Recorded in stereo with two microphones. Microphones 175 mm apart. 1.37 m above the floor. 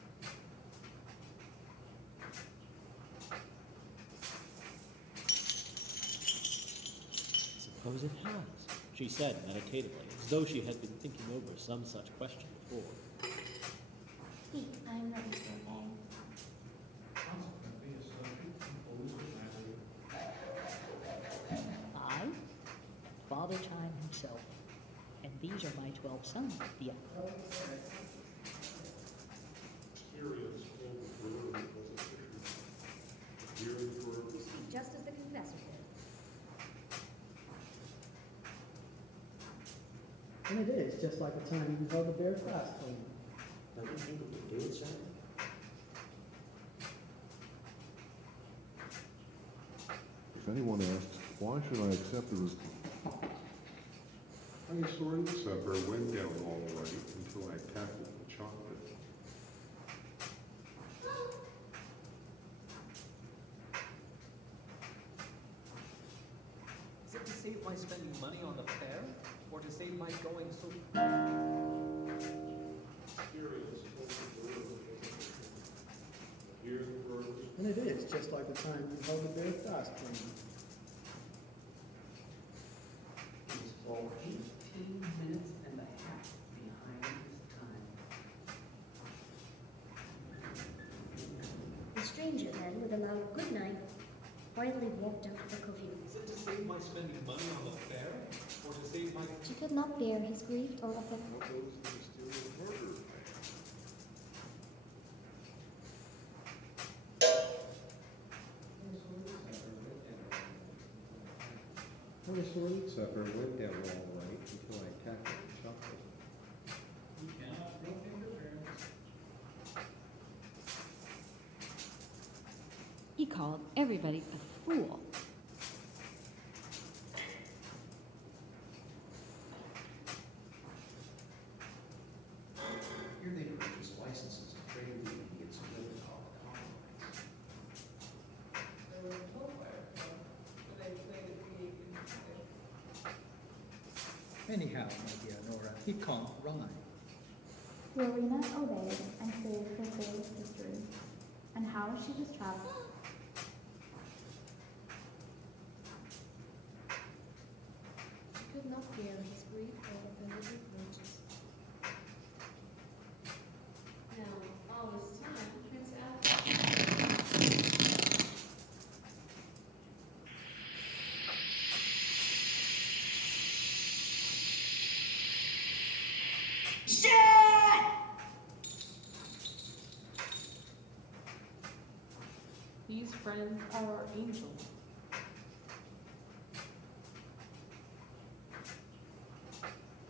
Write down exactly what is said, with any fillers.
Suppose it has, she said meditatively, as though she had been thinking over some such question before. Speak, I am ready to obey. Consequently, a subject composed of matter. I, Father Time himself, and these are my twelve sons, the Tyrion's old brother was a fisherman, appearing for... You speak just as the confessor did. And it is just like the time you held the bear class told me. What do you think we can do, sir? If anyone asks, why should I accept the responsibility? I assured the supper went down all right until I tackled the chocolate. Is it to save my spending money on the fair, or to save my going so... Tyrion's older brother was a fisherman, appearing for our... And it is just like the time you held the bear fast for me. He was full eighteen minutes and a half behind his time. The stranger then, with a loud good night, quietly walked out of the courtyard. Is it to save my spending money on the fair, or to save my... She could not bear his grief or offense. What goes the mysterious murder, I asked. I assured that supper went down all right until I tackled the chocolate. I assured that supper went down all right until I tackled the chocolate. You cannot brook interference. He called everybody a fool. Here they purchased licenses to trade with the Indians who lived about the copper mines. There was no fire club, but I played at the Aiken trial. Anyhow, my dear Nora, he can't rhyme. Rowena obeyed and told her whole history, and how she was trapped. She could not bear his grief or offended reproaches. Now, all this time, Prince Atholl... These friends are our angels.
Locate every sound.
5.3 s keys jangling: 75° left (ahead or behind), 1.0 m; by 7.5 s 25° left (ahead or behind), 1.4 m
7.6 s a man speaking: 40° right (ahead or behind), 0.6 m
13.2 s cutlery clinking: 25° left (ahead or behind), 2 m
14.5 s a woman speaking: 25° right (ahead or behind), 2.5 m
17.2 s a man speaking: 85° right, 5.5 m
20.1 s scissors: 75° left (ahead or behind), 6.5 m
21.9 s a man speaking: 40° left (ahead or behind), 0.8 m
27.1 s a man speaking: 65° right (ahead or behind), 7 m
29.9 s a man speaking: 55° left (ahead or behind), 3.5 m
34.3 s a woman speaking: 55° right (ahead or behind), 1.2 m
40.5 s a man speaking: 50° left (ahead or behind), 1.4 m
43.8 s a man speaking: 40° left (ahead or behind), 4 m
50.4 s a man speaking: 35° right (ahead or behind), 0.7 m
52.6 s running footsteps: 60° left (ahead or behind), 6.5 m; by 53.9 s 65° left (ahead or behind), 7 m
54.7 s a man speaking: 10° right (ahead or behind), 2.5 m
61.0 s a squeak: 80° right, 9 m
67.0 s a man speaking: 20° right (ahead or behind), 1.9 m
70.9 s a guitar: 60° left (ahead or behind), 3 m
73.2 s a man speaking: 55° right (ahead or behind), 5.5 m
77.6 s a man speaking: 55° left (ahead or behind), 1.6 m
83.5 s a man speaking: 80° left, 5.5 m
89.9 s a sliding door: 80° left, 2.5 m
92.0 s a woman speaking: 70° left (ahead or behind), 2.0 m
96.0 s a man speaking: 40° right (ahead or behind), 5 m
99.4 s a woman speaking: 30° left (ahead or behind), 1.6 m
101.3 s a man speaking: 65° left (ahead or behind), 1.4 m
107.2 s a cowbell: 85° right, 1.6 m
108.8 s a man speaking: 30° right (ahead or behind), 6 m
112.3 s a man speaking: 80° left, 1.2 m
117.2 s a man speaking: 90° right, 8.5 m
123.2 s a woman speaking: 35° right (ahead or behind), 0.7 m
127.1 s a clunk: 30° right (ahead or behind), 5.5 m
133.2 s a man speaking: 85° left, 6.5 m
138.9 s a woman speaking: 70° right (ahead or behind), 8.5 m
144.5 s a man speaking: 75° left (ahead or behind), 1.2 m
147.9 s a woman speaking: 15° right (ahead or behind), 1.9 m
152.6 s a squeak: 35° right (ahead or behind), 1.6 m
158.3 s a woman speaking: 60° left (ahead or behind), 1.0 m
164.1 s a woman speaking: 60° left (ahead or behind), 6.5 m
166.2 s tearing paper: 55° right (ahead or behind), 0.7 m
170.3 s frying: 55° right (ahead or behind), 2 m
176.9 s a shout: 55° left (ahead or behind), 2.5 m
178.6 s keys jangling: 10° left (ahead or behind), 2.5 m
182.9 s a woman speaking: 25° right (ahead or behind), 1.9 m